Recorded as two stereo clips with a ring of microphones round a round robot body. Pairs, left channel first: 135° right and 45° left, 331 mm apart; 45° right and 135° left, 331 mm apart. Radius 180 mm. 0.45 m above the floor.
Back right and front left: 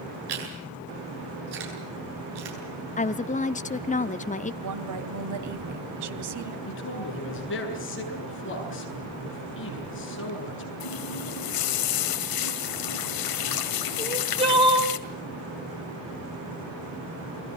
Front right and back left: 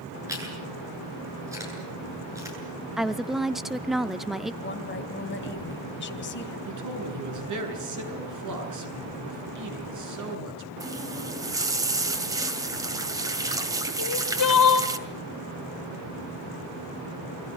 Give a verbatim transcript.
I was obliged to acknowledge my ignorance. One bright moonlit evening, she deceived him. He told me he was very sick of the flux, eating so much.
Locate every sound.
0.3 s chewing: 55° left, 9 m
3.0 s a woman speaking: 135° right, 0.7 m
4.6 s a woman speaking: 10° left, 3.5 m
6.7 s a man speaking: 170° left, 8 m
10.8 s a running tap: 145° right, 2 m
14.0 s crying: 30° right, 3 m